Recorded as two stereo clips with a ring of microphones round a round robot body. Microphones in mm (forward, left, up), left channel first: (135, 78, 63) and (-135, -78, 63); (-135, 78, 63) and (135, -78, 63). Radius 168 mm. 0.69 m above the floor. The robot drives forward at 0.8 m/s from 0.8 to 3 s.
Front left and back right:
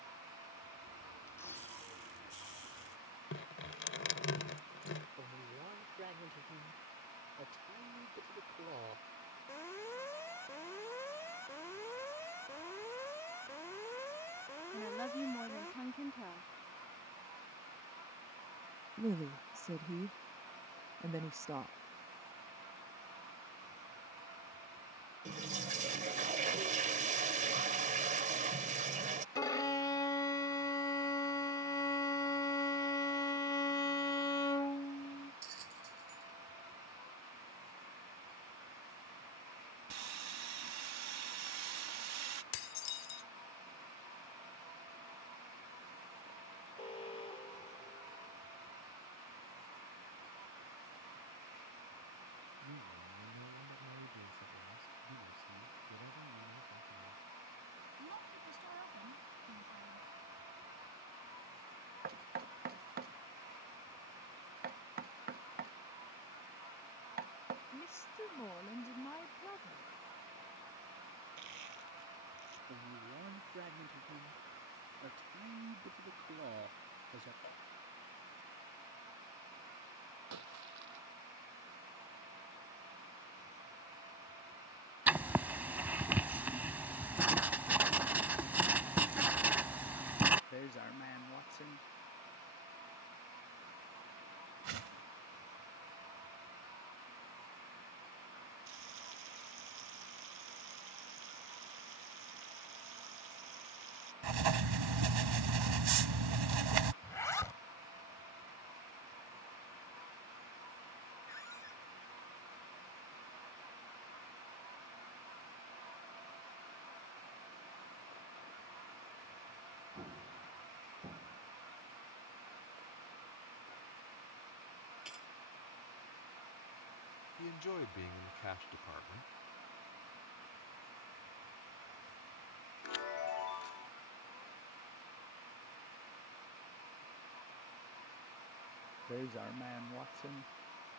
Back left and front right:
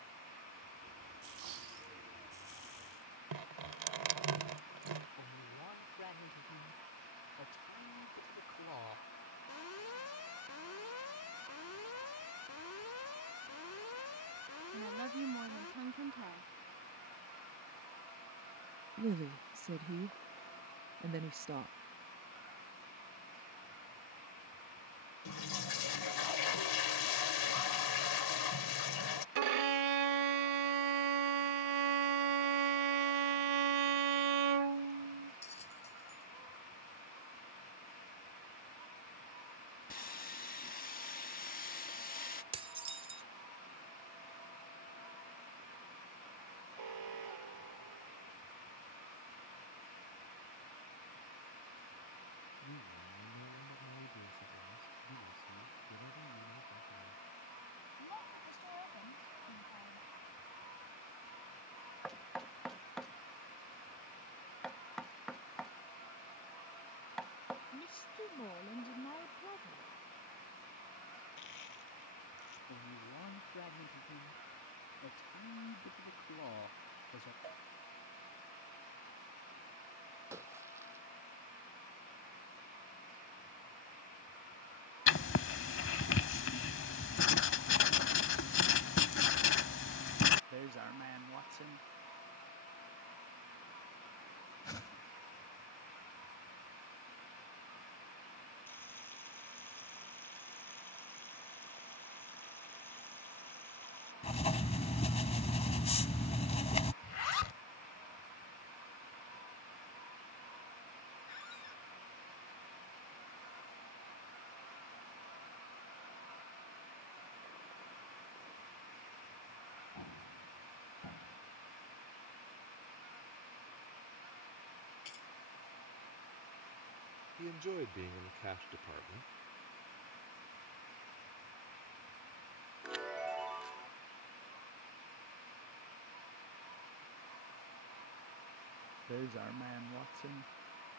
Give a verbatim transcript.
Only one fragment of meat, a tiny bit of a claw. And I love you more than tongue can tell. Lily, said he, and then he stopped. You will know what my address at last. You will see whatever you may think of. You won't keep the store open? He inquired. Mister Morland and my brother. Only one fragment of him, a tiny bit of a claw, was at There's our man, Watson. He enjoyed being in the cash department. There's our man, Watson.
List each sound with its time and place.
1.3 s a dropped coin: 50° right; by 1.9 s 55° right
3.3 s dripping: 20° right
5.2 s a man speaking: 145° left
9.5 s an alarm: 110° left
14.7 s a woman speaking: 55° right
19.0 s a woman speaking: 75° right
25.2 s a toilet flushing: 145° left
29.4 s a violin: 45° right
35.4 s a bell: 140° right
39.9 s sawing: 155° right
42.5 s dishes clattering: 45° left
46.8 s an alarm: 45° right
52.6 s a man speaking: straight behind
58.0 s a woman speaking: 160° left
62.0 s knocking: 120° right
67.7 s a woman speaking: 100° left
71.4 s crushing: straight behind
72.7 s a man speaking: 160° left
77.4 s a cowbell: 20° right
80.3 s a splash: 110° right
85.1 s writing: 130° left
90.5 s a man speaking: 20° right
94.6 s a whoosh: 130° right
98.7 s frying: 125° right
104.2 s writing: 140° right
107.0 s a zipper: 110° left
111.3 s a squeak: 110° left
119.9 s an explosion: 135° left
125.0 s keys jangling: 120° left
127.4 s a man speaking: 35° left
132.8 s a chime: 55° left
139.1 s a man speaking: 60° right